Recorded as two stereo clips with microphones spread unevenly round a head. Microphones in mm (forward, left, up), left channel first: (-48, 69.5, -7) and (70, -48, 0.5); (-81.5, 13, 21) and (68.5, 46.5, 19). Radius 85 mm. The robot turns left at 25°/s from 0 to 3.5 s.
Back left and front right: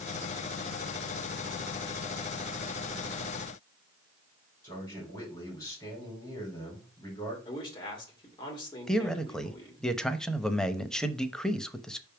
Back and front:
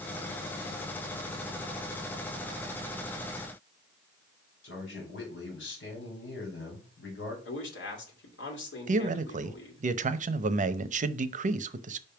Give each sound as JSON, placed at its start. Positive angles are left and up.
{"t": 4.6, "sound": "a man speaking", "azimuth_deg": -150, "distance_m": 3.5}
{"t": 7.5, "sound": "a man speaking", "azimuth_deg": -160, "distance_m": 2.5}
{"t": 8.9, "sound": "a man speaking", "azimuth_deg": 50, "distance_m": 0.7}